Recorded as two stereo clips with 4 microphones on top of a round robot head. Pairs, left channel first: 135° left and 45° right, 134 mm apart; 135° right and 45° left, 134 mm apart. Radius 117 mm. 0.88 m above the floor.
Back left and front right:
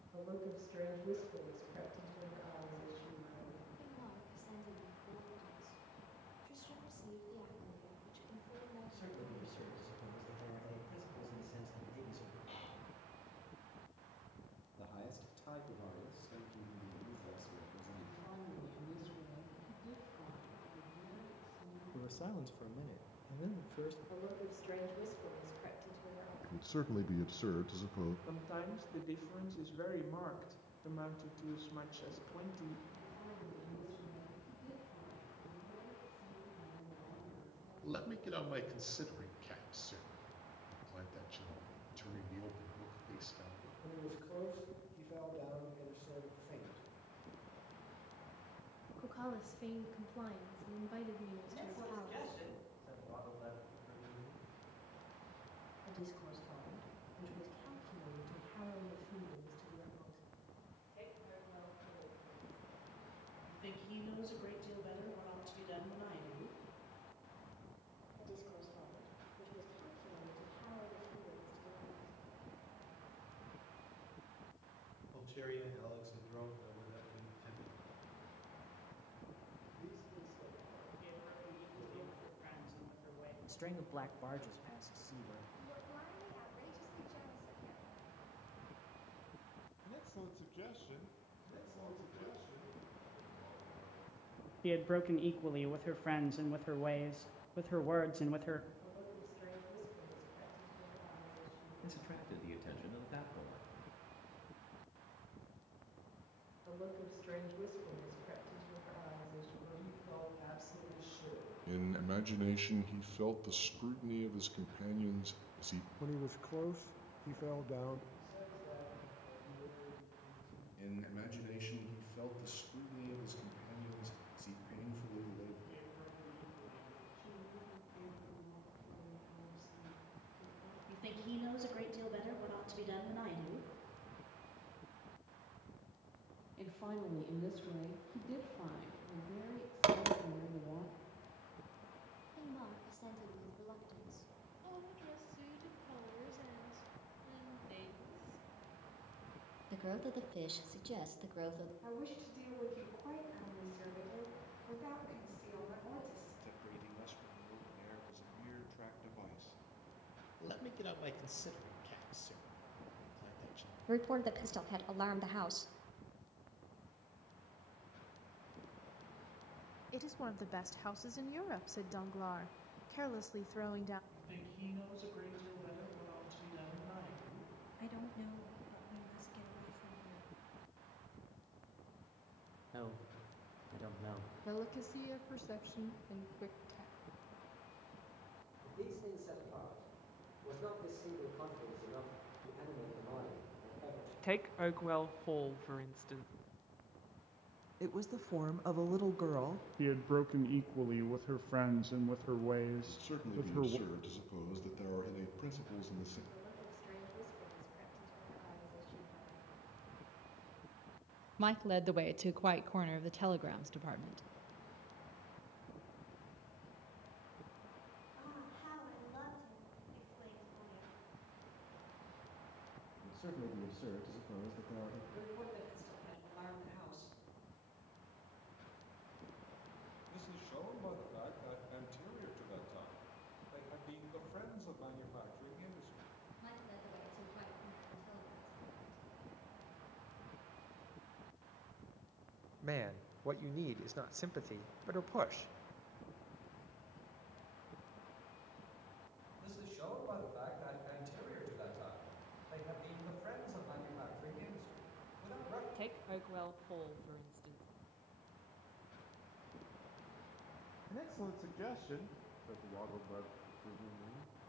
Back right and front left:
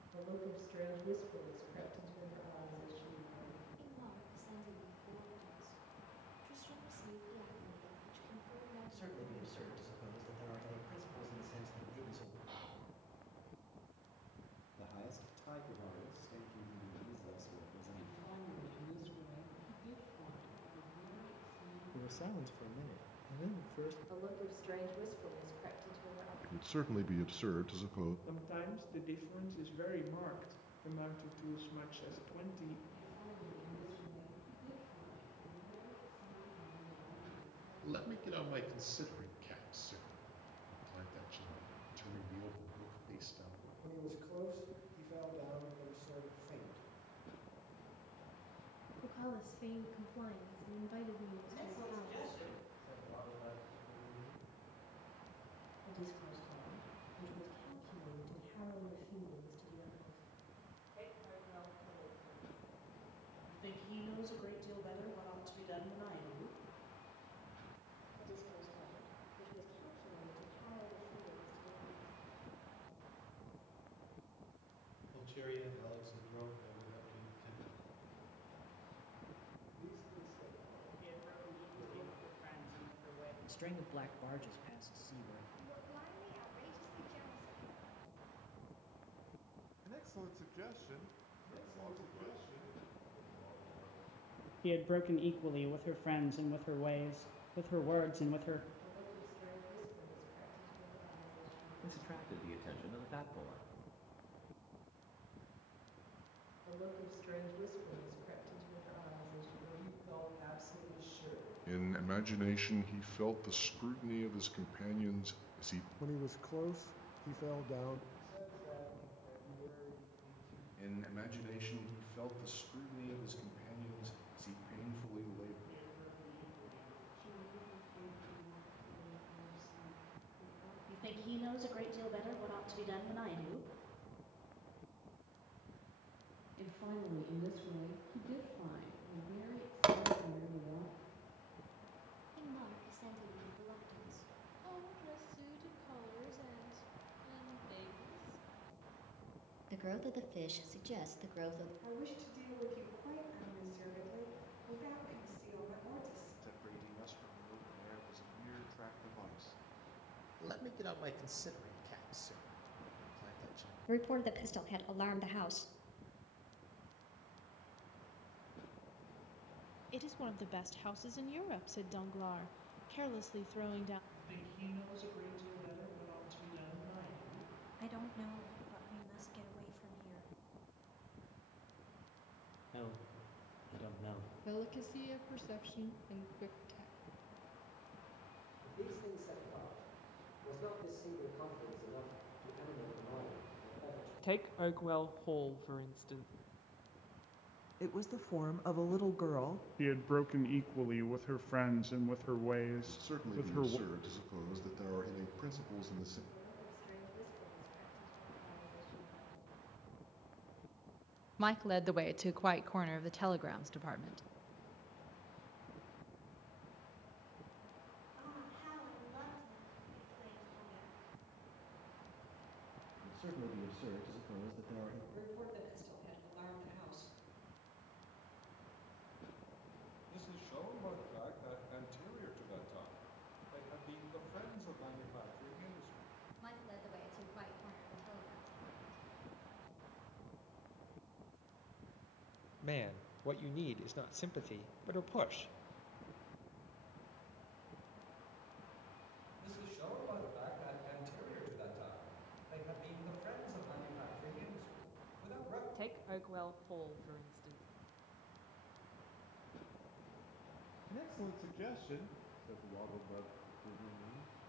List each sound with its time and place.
0.1 s a woman speaking: 25° left, 8 m
3.8 s a woman speaking: 75° left, 3.5 m
8.7 s a man speaking: 135° left, 5.5 m
12.5 s whispering: 100° left, 1.4 m
14.8 s a man speaking: 175° right, 2 m
17.9 s a woman speaking: 165° right, 9 m
21.9 s a man speaking: 175° right, 1.0 m
24.1 s a woman speaking: 100° left, 3 m
26.4 s a man speaking: 120° left, 0.6 m
28.3 s a woman speaking: 160° right, 1.9 m
32.9 s a woman speaking: 75° left, 8 m
37.8 s a man speaking: 50° left, 1.4 m
43.8 s a man speaking: 60° left, 4.5 m
49.0 s a woman speaking: 130° right, 1.4 m
51.5 s a man speaking: 145° right, 7.5 m
55.9 s a woman speaking: 135° right, 7 m
60.9 s a woman speaking: 115° left, 6 m
63.5 s a woman speaking: 160° left, 5.5 m
68.2 s a woman speaking: 165° right, 9.5 m
75.1 s a man speaking: 155° right, 5 m
79.6 s a man speaking: 30° left, 9.5 m
81.0 s a man speaking: 150° left, 4 m
83.4 s a man speaking: 150° right, 1.3 m
85.6 s a woman speaking: 70° left, 3 m
89.8 s a man speaking: 105° left, 1.2 m
91.5 s a man speaking: 165° right, 6 m
94.6 s a man speaking: 140° right, 0.6 m
98.8 s a woman speaking: 70° left, 9 m
101.8 s a man speaking: 145° left, 1.1 m
106.7 s a woman speaking: 35° left, 4.5 m
109.6 s a woman speaking: 90° left, 6.5 m
111.7 s a man speaking: 55° right, 1.0 m
116.0 s a man speaking: 170° right, 0.5 m
118.1 s a man speaking: 155° left, 4.5 m
120.8 s a man speaking: 145° left, 2.5 m
125.7 s a man speaking: 50° left, 6.5 m
127.2 s a woman speaking: 160° left, 2 m
130.9 s a woman speaking: 20° right, 2.0 m
136.6 s a woman speaking: 50° left, 1.9 m
139.8 s a crack: 5° right, 1.0 m
142.4 s a woman speaking: 75° left, 2 m
144.6 s a woman speaking: 15° right, 1.9 m
149.7 s a woman speaking: 10° left, 1.3 m
151.8 s a woman speaking: 35° left, 9.5 m
156.4 s a man speaking: 165° left, 1.7 m
160.4 s a man speaking: 105° left, 1.1 m
163.9 s a woman speaking: 105° right, 0.9 m
169.9 s a woman speaking: 160° right, 0.6 m
174.1 s a woman speaking: 30° left, 6 m
177.8 s a woman speaking: 135° left, 1.7 m
182.7 s a man speaking: 100° right, 1.2 m
184.4 s a woman speaking: 155° right, 1.3 m
188.6 s a man speaking: 115° right, 3.5 m
194.2 s a woman speaking: 145° right, 0.5 m
197.8 s a woman speaking: 85° right, 0.6 m
199.8 s a man speaking: 55° right, 0.5 m
202.8 s a man speaking: 100° left, 1.6 m
206.3 s a woman speaking: 135° right, 4 m
211.4 s a woman speaking: 45° right, 0.5 m
218.2 s a woman speaking: 85° left, 6 m
223.0 s a man speaking: 75° left, 1.1 m
225.1 s a woman speaking: 60° left, 9 m
230.1 s a man speaking: straight behind, 2.5 m
236.4 s a woman speaking: 135° left, 5.5 m
242.6 s a man speaking: 110° right, 0.6 m
249.4 s a man speaking: 25° left, 6.5 m
255.8 s a woman speaking: 5° right, 0.8 m
260.9 s a man speaking: 155° right, 1.0 m